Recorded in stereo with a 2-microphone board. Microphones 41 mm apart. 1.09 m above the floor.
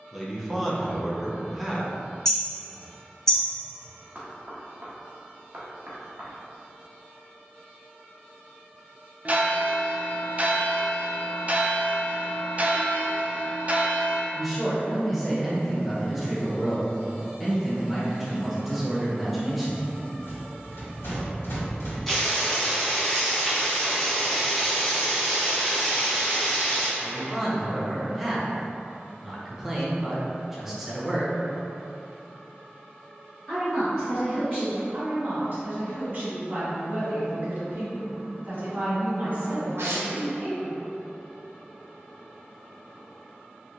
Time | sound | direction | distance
0.1 | a man speaking | centre (ahead or behind) | 0.7 m
2.2 | hammering | 10° left (ahead or behind) | 1.9 m
4.2 | knocking | 35° right (ahead or behind) | 0.9 m
9.2 | a bell | 35° right (ahead or behind) | 0.5 m
14.3 | a man speaking | centre (ahead or behind) | 1.0 m
20.2 | a rattle | 80° left | 1.6 m
22.1 | frying | 5° left (ahead or behind) | 1.8 m
27.0 | a man speaking | 5° right (ahead or behind) | 0.9 m
33.5 | a woman speaking | 5° left (ahead or behind) | 1.4 m
34.9 | a woman speaking | 50° right (ahead or behind) | 1.7 m
39.8 | tearing paper | 85° right | 0.7 m